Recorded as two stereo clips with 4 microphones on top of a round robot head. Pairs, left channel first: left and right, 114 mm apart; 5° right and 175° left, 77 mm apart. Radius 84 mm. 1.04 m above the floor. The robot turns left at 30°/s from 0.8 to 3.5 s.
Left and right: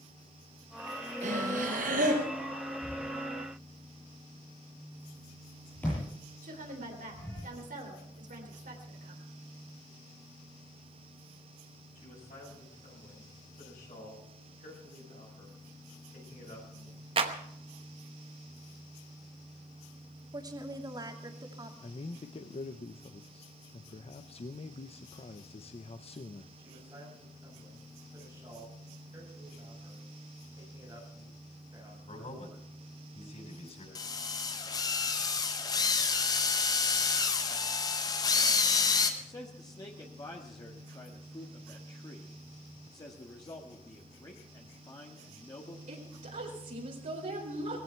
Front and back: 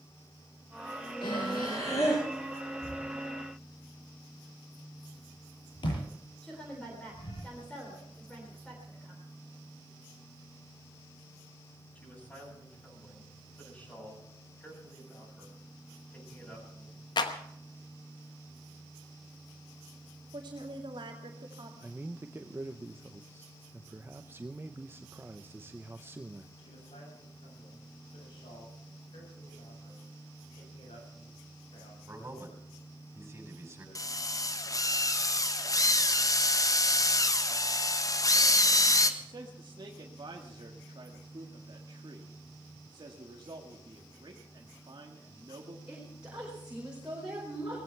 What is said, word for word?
She'll come in by the back, down the cellar. Miss Brent expects her to come. She was silently trembling, put a shawl carefully about her, taking it up. Fortunately, the lad gripped the palm. I mean to get rid of these hopes, and perhaps you may be surprised to see how soon I... She was silently trembling, put a shawl carefully about her, taking it up and down. For a moment, you seem to be certain. Since the snake advises her to try the fruit of that tree, it says the result will be a great and fine and noble... It does seem as though there must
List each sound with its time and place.
1.2 s breathing: 50° right, 3.5 m; by 2.2 s 80° right, 3.5 m
2.8 s a thud: 30° left, 8.5 m; by 7.4 s 10° left, 8.5 m
6.4 s a woman speaking: 85° right, 3 m
11.9 s a man speaking: 65° left, 8 m
17.2 s a clap: 40° right, 1.0 m
20.3 s a woman speaking: 145° right, 2.5 m
21.8 s a man speaking: 120° left, 0.8 m
26.6 s a man speaking: 20° right, 9 m
32.1 s a man speaking: 120° left, 7 m
34.0 s a drill: 35° left, 1.4 m
39.2 s a man speaking: 145° left, 1.7 m
45.9 s a woman speaking: 100° right, 4.5 m